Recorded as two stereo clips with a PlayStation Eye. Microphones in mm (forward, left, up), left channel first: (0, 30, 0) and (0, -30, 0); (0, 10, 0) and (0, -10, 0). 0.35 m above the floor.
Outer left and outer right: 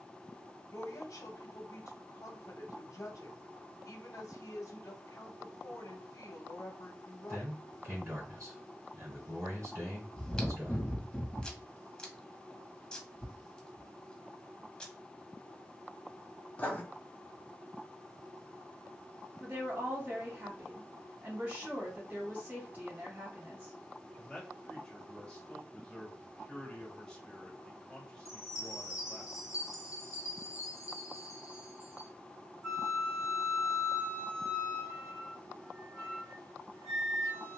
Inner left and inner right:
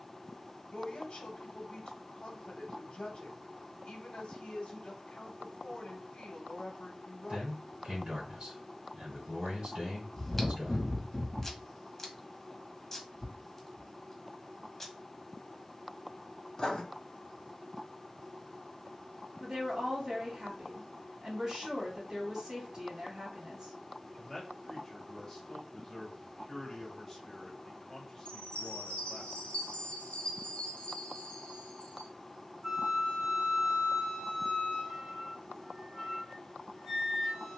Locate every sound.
0.7 s a woman speaking: 60° left (ahead or behind), 1.6 m
7.3 s a man speaking: 50° right (ahead or behind), 2.0 m
10.2 s chewing: 15° left (ahead or behind), 0.7 m
16.6 s writing: 25° left (ahead or behind), 0.9 m
19.4 s a woman speaking: 20° right (ahead or behind), 2.0 m
24.1 s a man speaking: 15° left (ahead or behind), 1.3 m
28.2 s a chime: 60° left (ahead or behind), 1.2 m
32.6 s a flute: 10° right (ahead or behind), 1.7 m